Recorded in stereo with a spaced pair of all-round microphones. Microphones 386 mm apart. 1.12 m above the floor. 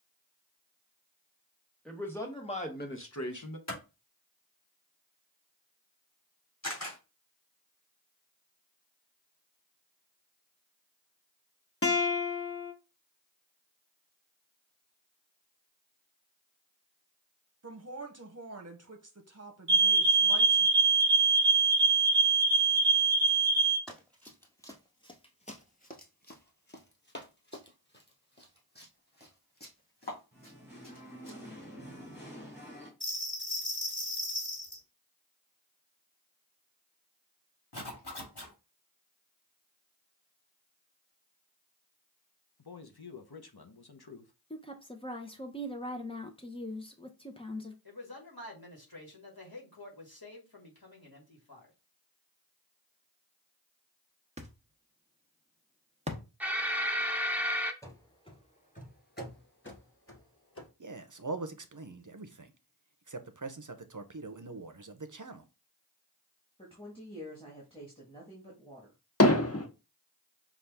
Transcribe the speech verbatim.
It was under my administration that from horn to horn and twixt the top and base, lights. The boy's view of Richmond was in truth. Two cups of rice will be the right amount to use with two pounds of... It was under my administration that the Hague Court was saved from becoming an empty farce. Yes, all was explained, everything, except the presence of the torpedo in the waters of the channel. For twenty years I have tasted nothing but water.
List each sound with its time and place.
1.9 s a man speaking: centre (ahead or behind), 1.3 m; by 3.6 s 60° left (ahead or behind), 0.7 m
3.7 s a clap: 40° left (ahead or behind), 2.5 m
6.6 s a camera shutter: 40° left (ahead or behind), 3 m
11.8 s a guitar: 35° left (ahead or behind), 0.7 m
17.6 s a woman speaking: 40° right (ahead or behind), 0.7 m
19.7 s a fire alarm: 15° left (ahead or behind), 2 m
23.9 s running footsteps: centre (ahead or behind), 1.7 m; by 31.3 s 25° left (ahead or behind), 3.5 m
30.3 s singing: 25° left (ahead or behind), 2.0 m
33.0 s a bell: 10° left (ahead or behind), 1.5 m
37.7 s a zipper: 80° left, 1.6 m
42.6 s a man speaking: 75° left (ahead or behind), 0.8 m
44.5 s a woman speaking: 15° left (ahead or behind), 0.5 m
47.9 s a man speaking: 65° left (ahead or behind), 1.7 m
54.4 s a thud: 20° right (ahead or behind), 0.8 m
56.4 s an alarm: 5° right (ahead or behind), 0.6 m
57.8 s running footsteps: 10° left (ahead or behind), 1.2 m; by 60.7 s 35° left (ahead or behind), 1.5 m
60.8 s a man speaking: 50° right (ahead or behind), 0.6 m
66.6 s a woman speaking: 15° left (ahead or behind), 1.3 m
69.2 s hammering: 40° left (ahead or behind), 0.7 m